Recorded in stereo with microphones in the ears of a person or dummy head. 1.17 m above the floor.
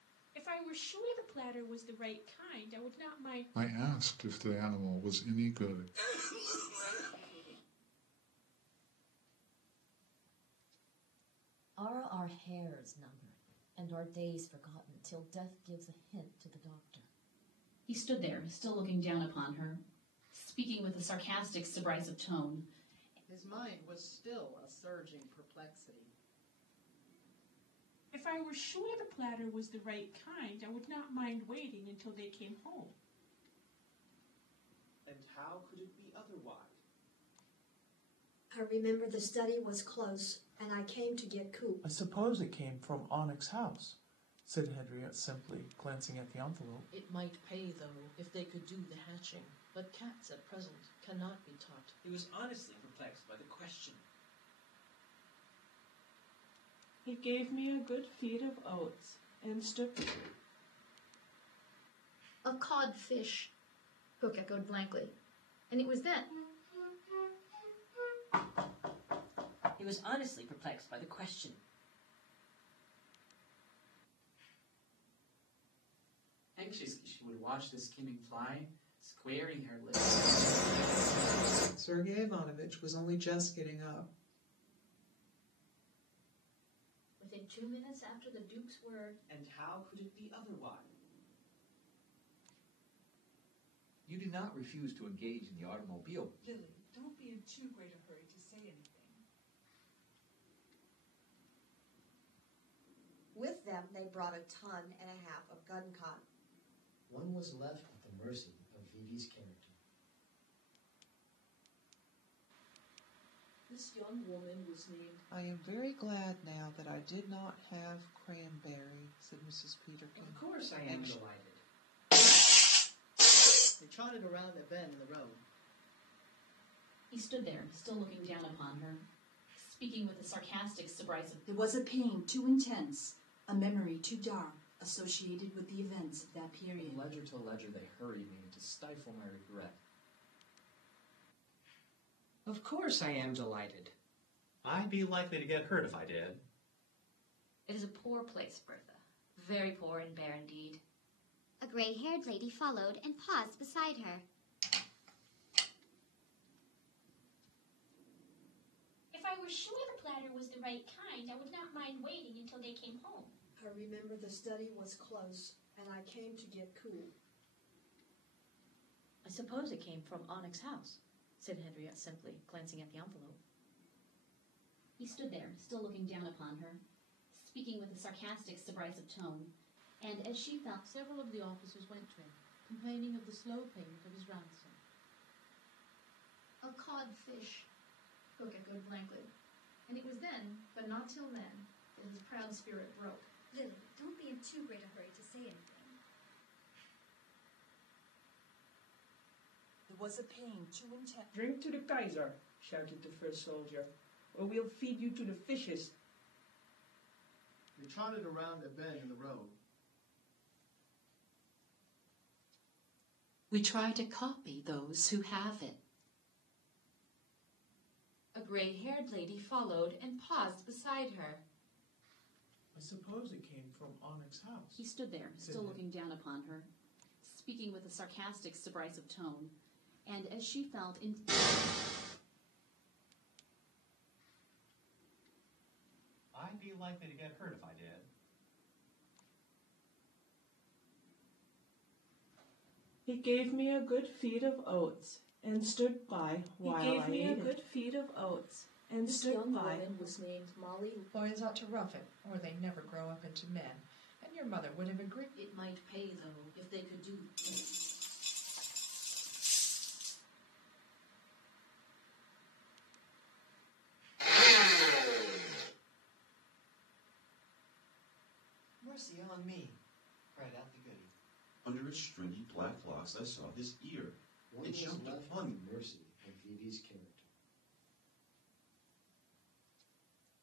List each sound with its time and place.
0.3 s a woman speaking: 50° left (ahead or behind), 0.8 m
3.5 s a man speaking: 55° right (ahead or behind), 0.6 m
6.0 s a cough: 45° left (ahead or behind), 1.7 m
11.8 s a woman speaking: 35° right (ahead or behind), 0.7 m
17.9 s a woman speaking: 45° left (ahead or behind), 2.0 m
23.3 s a woman speaking: 75° left (ahead or behind), 1.6 m
28.1 s a woman speaking: 60° left (ahead or behind), 0.8 m
35.1 s a man speaking: 25° left (ahead or behind), 2 m
38.5 s a woman speaking: 60° left (ahead or behind), 0.9 m
41.8 s a woman speaking: 20° right (ahead or behind), 0.7 m
46.9 s a woman speaking: 25° right (ahead or behind), 1.0 m
52.0 s a man speaking: 45° left (ahead or behind), 1.6 m
57.1 s a woman speaking: 35° left (ahead or behind), 0.9 m
60.0 s a gunshot: 45° left (ahead or behind), 0.8 m
62.5 s a woman speaking: 65° left (ahead or behind), 0.7 m
66.3 s a flute: 35° left (ahead or behind), 3 m
68.3 s knocking: 70° left (ahead or behind), 0.8 m
69.8 s a man speaking: centre (ahead or behind), 0.7 m
76.6 s a man speaking: 80° left, 2.5 m
79.9 s a bird: 70° left (ahead or behind), 1.3 m
81.8 s a woman speaking: 70° left (ahead or behind), 1.3 m
87.2 s a woman speaking: 65° left (ahead or behind), 2 m
89.3 s a man speaking: 45° left (ahead or behind), 3 m
94.1 s a man speaking: 15° right (ahead or behind), 1.2 m
96.4 s a woman speaking: 35° left (ahead or behind), 2.5 m
103.3 s a woman speaking: 15° right (ahead or behind), 1.3 m
107.1 s a man speaking: 75° left (ahead or behind), 2.5 m
113.7 s a woman speaking: 40° left (ahead or behind), 2.5 m
115.3 s a woman speaking: 25° left (ahead or behind), 0.6 m
120.2 s a man speaking: 50° left (ahead or behind), 2.5 m
122.1 s breaking glass: 45° left (ahead or behind), 0.8 m
123.8 s a man speaking: 45° left (ahead or behind), 0.9 m
127.1 s a woman speaking: 45° left (ahead or behind), 3 m
131.5 s a woman speaking: 20° left (ahead or behind), 1.7 m
136.8 s a man speaking: 30° left (ahead or behind), 1.5 m
142.5 s a man speaking: 40° right (ahead or behind), 1.2 m
144.6 s a man speaking: 60° left (ahead or behind), 1.0 m
147.7 s a woman speaking: 85° left, 1.2 m
151.6 s a woman speaking: 65° left (ahead or behind), 0.5 m
154.6 s a camera shutter: 35° right (ahead or behind), 1.2 m
159.1 s a woman speaking: 40° left (ahead or behind), 3 m
163.6 s a woman speaking: 50° left (ahead or behind), 1.7 m
169.2 s a woman speaking: 5° right (ahead or behind), 0.9 m
175.0 s a woman speaking: 5° left (ahead or behind), 1.5 m
180.9 s a woman speaking: 20° right (ahead or behind), 1.4 m
186.6 s a woman speaking: 60° left (ahead or behind), 1.7 m
193.5 s a woman speaking: 65° left (ahead or behind), 0.9 m
199.9 s a woman speaking: 30° right (ahead or behind), 0.6 m
201.3 s a woman speaking: 50° left (ahead or behind), 1.1 m
207.8 s a man speaking: 75° left (ahead or behind), 2.5 m
213.5 s a woman speaking: 10° right (ahead or behind), 0.6 m
218.3 s a woman speaking: 70° left (ahead or behind), 1.4 m
222.8 s a woman speaking: 70° left (ahead or behind), 1.7 m
224.8 s a woman speaking: 20° right (ahead or behind), 0.6 m
231.3 s an explosion: centre (ahead or behind), 1.4 m
236.3 s a man speaking: 10° right (ahead or behind), 1.9 m
243.1 s a woman speaking: 25° left (ahead or behind), 0.7 m
246.6 s a woman speaking: 80° left, 1.4 m
249.1 s a woman speaking: 15° left (ahead or behind), 0.5 m
251.1 s a woman speaking: 30° right (ahead or behind), 1.2 m
255.4 s a woman speaking: 80° left, 2.5 m
257.4 s a dropped coin: 45° left (ahead or behind), 1.0 m
264.2 s a blender: 55° left (ahead or behind), 2.5 m
268.8 s a man speaking: 35° left (ahead or behind), 2.5 m
271.6 s a man speaking: 75° left (ahead or behind), 2.5 m
274.5 s a man speaking: 50° left (ahead or behind), 2.5 m